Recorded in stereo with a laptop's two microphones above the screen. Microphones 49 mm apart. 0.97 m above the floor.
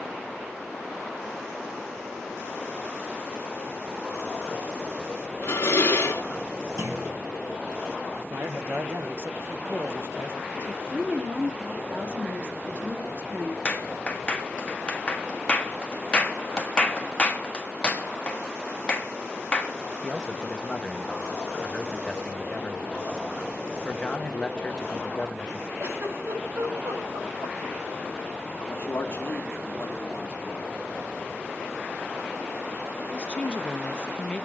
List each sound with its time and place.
5.4 s dishes clattering: 70° left (ahead or behind), 1.4 m
6.8 s a clunk: 90° right, 5 m
8.2 s a man speaking: 55° right (ahead or behind), 0.6 m
10.5 s a woman speaking: 40° right (ahead or behind), 1.8 m
13.7 s a clap: 20° left (ahead or behind), 1.4 m
20.0 s a man speaking: 15° left (ahead or behind), 0.9 m
25.8 s a giggle: 65° right (ahead or behind), 6 m
28.6 s a man speaking: 50° left (ahead or behind), 1.5 m
33.1 s a woman speaking: 25° left (ahead or behind), 0.5 m